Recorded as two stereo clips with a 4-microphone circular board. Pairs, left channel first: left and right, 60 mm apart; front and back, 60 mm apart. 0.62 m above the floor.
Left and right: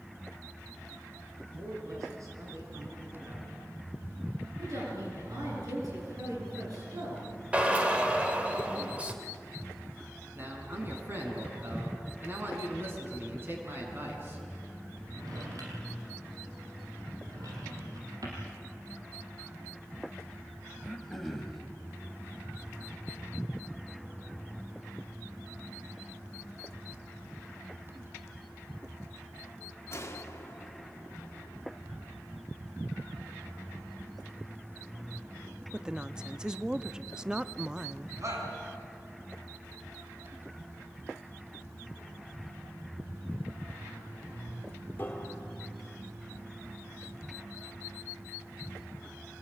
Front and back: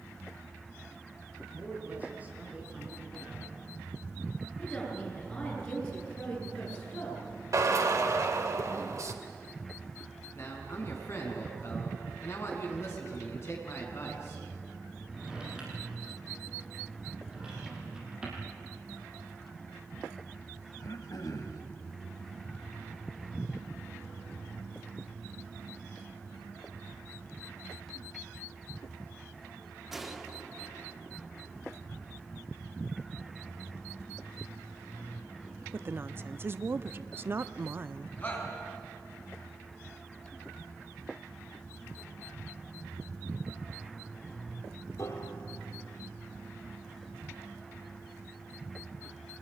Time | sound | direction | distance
1.5 | a man speaking | 115° right | 7.5 m
4.6 | a woman speaking | 70° right | 9.5 m
7.5 | a drill | 160° right | 2 m
10.3 | a man speaking | 40° right | 6 m
15.1 | a drawer | 105° right | 5.5 m
20.8 | throat clearing | straight ahead | 2.5 m
29.9 | a gunshot | 95° left | 1.7 m
35.7 | a woman speaking | 165° right | 0.7 m
38.2 | a shout | 60° right | 6 m
45.0 | a piano | 30° left | 4 m